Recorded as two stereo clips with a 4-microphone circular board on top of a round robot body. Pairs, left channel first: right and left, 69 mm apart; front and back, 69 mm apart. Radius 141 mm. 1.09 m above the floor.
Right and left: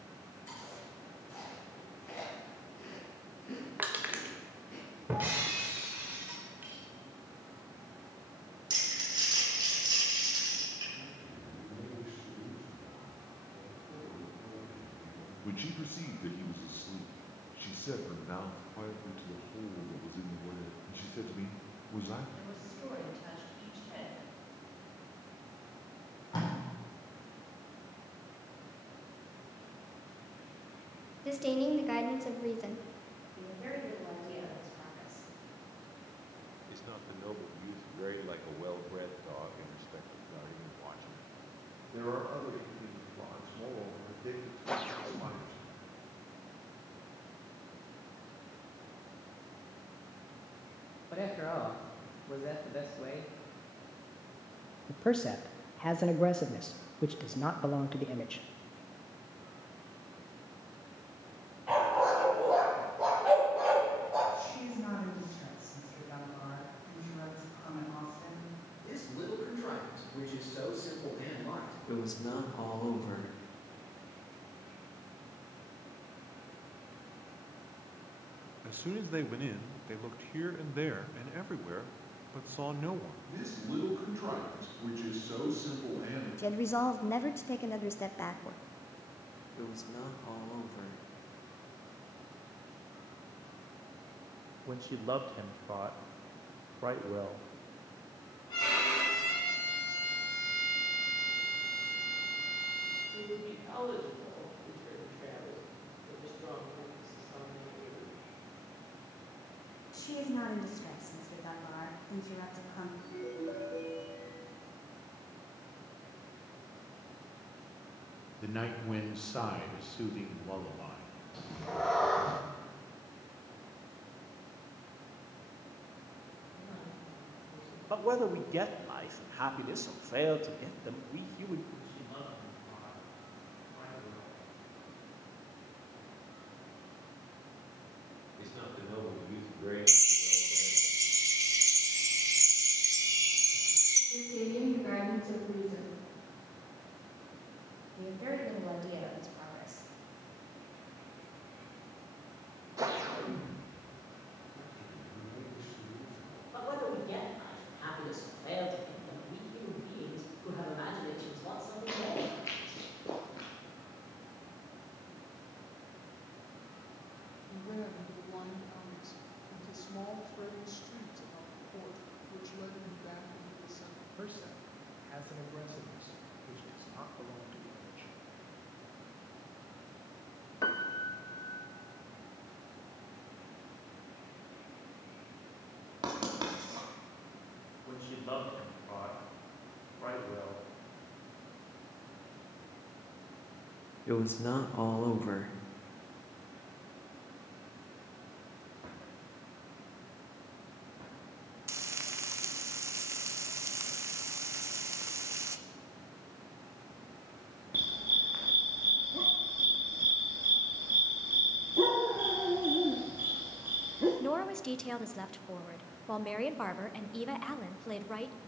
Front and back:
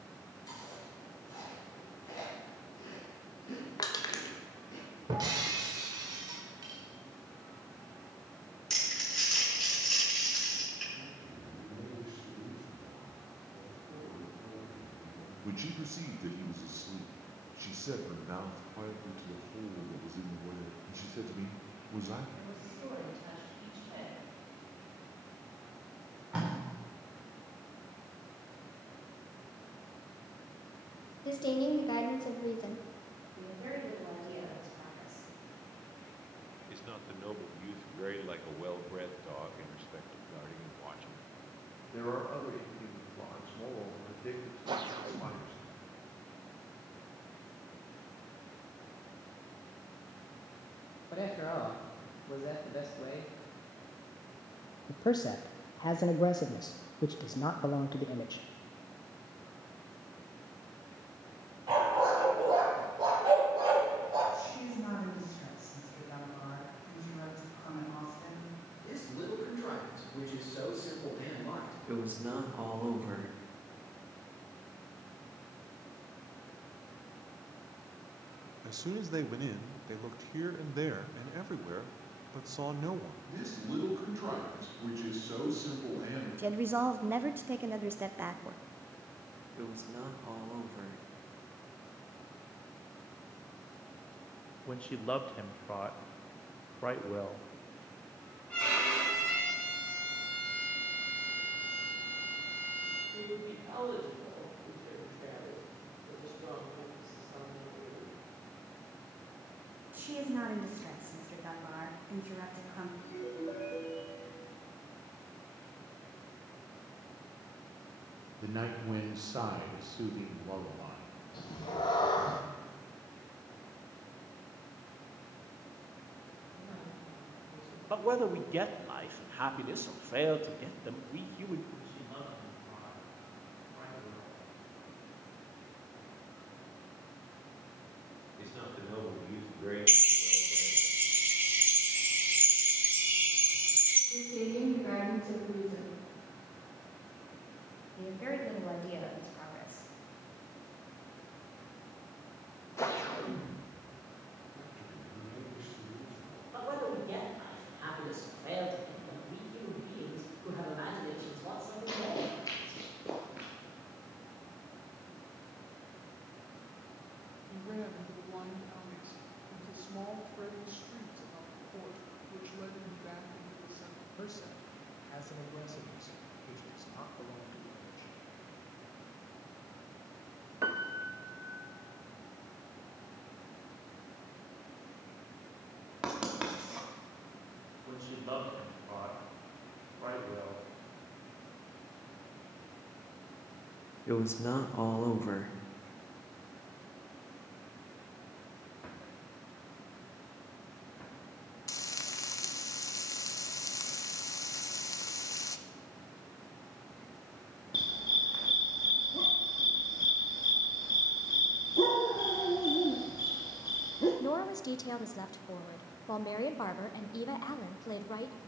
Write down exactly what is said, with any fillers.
When she perceived that he was asleep, she set her mouth quietly to the hole that was in the way, and she said to me, Uzziah, there was a sword attached to each head. Sustaining the guidance of reason. We have very little idea of its purpose. Is not the noble youth very like a well-bred dog in respect of guarding and watching? There are other competing plots, moreover, addicted to the life. But after all, was that the best way? The percept has an aggressiveness which does not belong to the image. She is not in distress, Mister Dunbar, Would you like to comment often? This little contrivance, which is so simple and light, goes not all over. As soon as they went in, they looked here and there and everywhere, but saw no one. This little contrivance, which is so simple and... She had resolved never to take another step backward. It was not all over. When she loved him, thought, right well. It would be eligible, returned Travis, with a strong emphasis on the urge. She is not in distress, Mister Dunbar, interrupted Humphrey. The night wind sighed a soothing lullaby. But whether we get life and happiness or fail to get them, we human... When she loved him, thought, right well. Is not the noble youth very much well-bred? Sustaining the guidance of reason. We have very little idea of its progress. But whether we get life and happiness or fail to get them, we human beings who have imaginations want something more. He ran into the blind alleys, into small threading streets about the court, which led him back into the central. Percept has an aggressiveness which does not belong to the image. When she loved him, thought, right well. It was not all over. Nora was detailed as left forward, while Marion Barber and Eva Allen played right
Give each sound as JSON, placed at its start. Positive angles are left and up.
{"t": 0.5, "sound": "chewing", "azimuth_deg": -40, "distance_m": 5.5}
{"t": 3.8, "sound": "crushing", "azimuth_deg": 25, "distance_m": 1.2}
{"t": 5.1, "sound": "breaking glass", "azimuth_deg": 155, "distance_m": 1.2}
{"t": 8.7, "sound": "crumpling", "azimuth_deg": 85, "distance_m": 4.5}
{"t": 10.9, "sound": "a man speaking", "azimuth_deg": 160, "distance_m": 3.0}
{"t": 15.4, "sound": "a man speaking", "azimuth_deg": -145, "distance_m": 1.1}
{"t": 22.4, "sound": "a woman speaking", "azimuth_deg": 175, "distance_m": 5.0}
{"t": 26.3, "sound": "tape being pulled", "azimuth_deg": -105, "distance_m": 4.0}
{"t": 31.2, "sound": "a woman speaking", "azimuth_deg": 0, "distance_m": 1.2}
{"t": 33.4, "sound": "a woman speaking", "azimuth_deg": 160, "distance_m": 3.0}
{"t": 36.7, "sound": "a man speaking", "azimuth_deg": 110, "distance_m": 1.0}
{"t": 41.9, "sound": "a man speaking", "azimuth_deg": 65, "distance_m": 1.2}
{"t": 44.7, "sound": "a whoosh", "azimuth_deg": -170, "distance_m": 0.6}
{"t": 51.1, "sound": "a man speaking", "azimuth_deg": -30, "distance_m": 1.1}
{"t": 54.9, "sound": "a man speaking", "azimuth_deg": -10, "distance_m": 0.5}
{"t": 61.7, "sound": "a dog barking", "azimuth_deg": 160, "distance_m": 4.5}
{"t": 64.3, "sound": "a woman speaking", "azimuth_deg": -30, "distance_m": 6.5}
{"t": 68.8, "sound": "a man speaking", "azimuth_deg": -45, "distance_m": 4.5}
{"t": 71.9, "sound": "a man speaking", "azimuth_deg": -115, "distance_m": 1.6}
{"t": 78.6, "sound": "a man speaking", "azimuth_deg": 150, "distance_m": 0.5}
{"t": 83.3, "sound": "a man speaking", "azimuth_deg": 135, "distance_m": 3.0}
{"t": 86.4, "sound": "a woman speaking", "azimuth_deg": -130, "distance_m": 0.6}
{"t": 89.5, "sound": "a man speaking", "azimuth_deg": -125, "distance_m": 1.1}
{"t": 94.7, "sound": "a man speaking", "azimuth_deg": 75, "distance_m": 0.5}
{"t": 98.5, "sound": "a violin", "azimuth_deg": -75, "distance_m": 5.0}
{"t": 103.1, "sound": "a woman speaking", "azimuth_deg": 180, "distance_m": 3.5}
{"t": 109.9, "sound": "a woman speaking", "azimuth_deg": -115, "distance_m": 1.4}
{"t": 113.0, "sound": "a ringtone", "azimuth_deg": -85, "distance_m": 3.5}
{"t": 118.4, "sound": "a man speaking", "azimuth_deg": -170, "distance_m": 1.2}
{"t": 121.3, "sound": "a cat meowing", "azimuth_deg": -5, "distance_m": 0.7}
{"t": 126.5, "sound": "a man speaking", "azimuth_deg": -110, "distance_m": 5.5}
{"t": 127.9, "sound": "a man speaking", "azimuth_deg": 125, "distance_m": 1.0}
{"t": 131.7, "sound": "a man speaking", "azimuth_deg": -125, "distance_m": 5.0}
{"t": 138.4, "sound": "a man speaking", "azimuth_deg": 120, "distance_m": 3.0}
{"t": 139.9, "sound": "a drill", "azimuth_deg": 120, "distance_m": 1.4}
{"t": 144.1, "sound": "a woman speaking", "azimuth_deg": -55, "distance_m": 6.0}
{"t": 148.0, "sound": "a woman speaking", "azimuth_deg": 65, "distance_m": 2.0}
{"t": 152.8, "sound": "a whoosh", "azimuth_deg": 50, "distance_m": 1.1}
{"t": 154.5, "sound": "a man speaking", "azimuth_deg": -105, "distance_m": 4.0}
{"t": 156.5, "sound": "a man speaking", "azimuth_deg": -125, "distance_m": 4.5}
{"t": 161.9, "sound": "running footsteps", "azimuth_deg": -20, "distance_m": 1.7}
{"t": 167.5, "sound": "a woman speaking", "azimuth_deg": -110, "distance_m": 1.7}
{"t": 174.0, "sound": "a man speaking", "azimuth_deg": 25, "distance_m": 1.5}
{"t": 180.6, "sound": "a piano", "azimuth_deg": -130, "distance_m": 0.6}
{"t": 186.0, "sound": "writing", "azimuth_deg": 100, "distance_m": 1.2}
{"t": 187.8, "sound": "a man speaking", "azimuth_deg": -145, "distance_m": 3.0}
{"t": 194.1, "sound": "a man speaking", "azimuth_deg": -40, "distance_m": 0.8}
{"t": 198.8, "sound": "a drawer", "azimuth_deg": 75, "distance_m": 1.6}
{"t": 201.7, "sound": "frying", "azimuth_deg": 40, "distance_m": 0.5}
{"t": 207.7, "sound": "a dog barking", "azimuth_deg": 30, "distance_m": 0.6}
{"t": 214.2, "sound": "a woman speaking", "azimuth_deg": -10, "distance_m": 0.8}